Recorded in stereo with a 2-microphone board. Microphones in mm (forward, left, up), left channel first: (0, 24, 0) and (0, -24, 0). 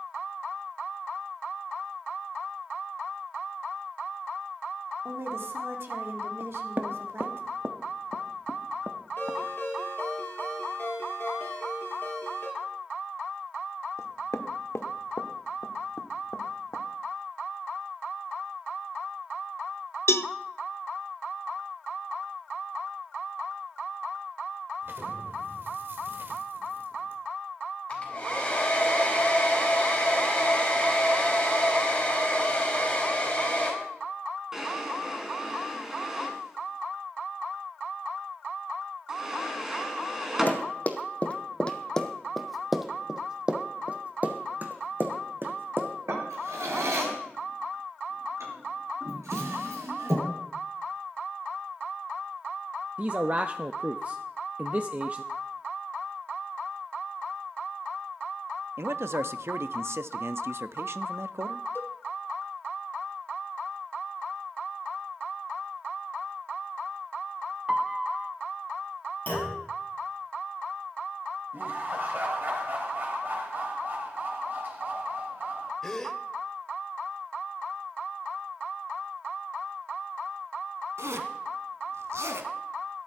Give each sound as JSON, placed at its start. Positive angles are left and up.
{"t": 5.0, "sound": "a woman speaking", "side_deg": -60, "distance_m": 2.5}
{"t": 6.4, "sound": "knocking", "side_deg": -45, "distance_m": 1.2}
{"t": 9.2, "sound": "a ringtone", "side_deg": 40, "distance_m": 7.0}
{"t": 14.0, "sound": "knocking", "side_deg": 85, "distance_m": 1.1}
{"t": 20.1, "sound": "a cowbell", "side_deg": 60, "distance_m": 0.6}
{"t": 24.8, "sound": "an explosion", "side_deg": -50, "distance_m": 1.6}
{"t": 27.9, "sound": "a hair dryer", "side_deg": 25, "distance_m": 4.5}
{"t": 34.5, "sound": "a drawer", "side_deg": -10, "distance_m": 3.5}
{"t": 40.5, "sound": "running footsteps", "side_deg": 40, "distance_m": 2.0}
{"t": 46.1, "sound": "a drawer", "side_deg": -85, "distance_m": 5.5}
{"t": 53.0, "sound": "a man speaking", "side_deg": -30, "distance_m": 0.6}
{"t": 58.8, "sound": "a man speaking", "side_deg": -60, "distance_m": 0.7}
{"t": 61.8, "sound": "a cowbell", "side_deg": 60, "distance_m": 1.2}
{"t": 67.7, "sound": "a piano", "side_deg": -15, "distance_m": 0.9}
{"t": 69.3, "sound": "a clunk", "side_deg": 35, "distance_m": 7.5}
{"t": 71.5, "sound": "laughter", "side_deg": -45, "distance_m": 4.5}
{"t": 75.8, "sound": "a gasp", "side_deg": 10, "distance_m": 1.4}
{"t": 81.0, "sound": "a zipper", "side_deg": -70, "distance_m": 1.6}